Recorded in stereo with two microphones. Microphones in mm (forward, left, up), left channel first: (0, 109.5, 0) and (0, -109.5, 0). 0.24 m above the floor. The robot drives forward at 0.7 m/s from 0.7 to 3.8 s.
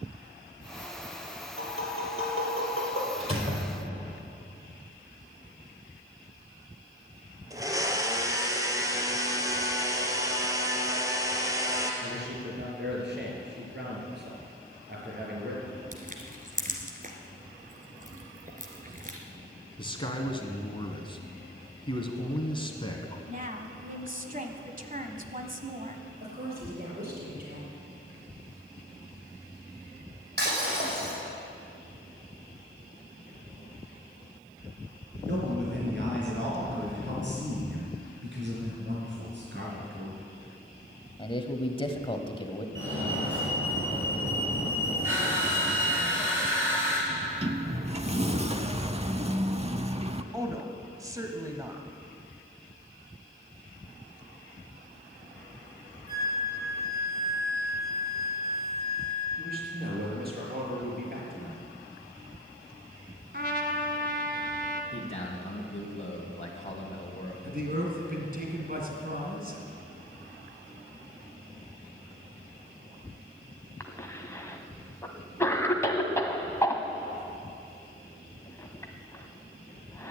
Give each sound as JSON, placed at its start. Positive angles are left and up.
{"t": 1.6, "sound": "tapping", "side_deg": -80, "distance_m": 4.0}
{"t": 3.2, "sound": "a door slam", "side_deg": -25, "distance_m": 4.5}
{"t": 7.5, "sound": "a blender", "side_deg": -15, "distance_m": 1.8}
{"t": 12.0, "sound": "a man speaking", "side_deg": -50, "distance_m": 4.5}
{"t": 15.9, "sound": "crushing", "side_deg": -40, "distance_m": 1.9}
{"t": 19.8, "sound": "a man speaking", "side_deg": 25, "distance_m": 1.7}
{"t": 23.3, "sound": "a woman speaking", "side_deg": -40, "distance_m": 1.3}
{"t": 26.2, "sound": "a woman speaking", "side_deg": -50, "distance_m": 7.0}
{"t": 30.4, "sound": "breaking glass", "side_deg": -50, "distance_m": 7.0}
{"t": 35.2, "sound": "a man speaking", "side_deg": -55, "distance_m": 4.5}
{"t": 41.2, "sound": "a man speaking", "side_deg": 25, "distance_m": 1.1}
{"t": 42.8, "sound": "a fire alarm", "side_deg": -65, "distance_m": 5.0}
{"t": 45.0, "sound": "crushing", "side_deg": -10, "distance_m": 4.5}
{"t": 47.1, "sound": "a sliding door", "side_deg": -30, "distance_m": 0.5}
{"t": 50.3, "sound": "a woman speaking", "side_deg": -15, "distance_m": 1.6}
{"t": 56.1, "sound": "a flute", "side_deg": -45, "distance_m": 3.0}
{"t": 59.4, "sound": "a man speaking", "side_deg": -45, "distance_m": 5.0}
{"t": 63.3, "sound": "a trumpet", "side_deg": -50, "distance_m": 1.4}
{"t": 64.9, "sound": "a man speaking", "side_deg": 30, "distance_m": 1.7}
{"t": 67.4, "sound": "a man speaking", "side_deg": -45, "distance_m": 2.5}
{"t": 73.8, "sound": "a cough", "side_deg": 10, "distance_m": 1.2}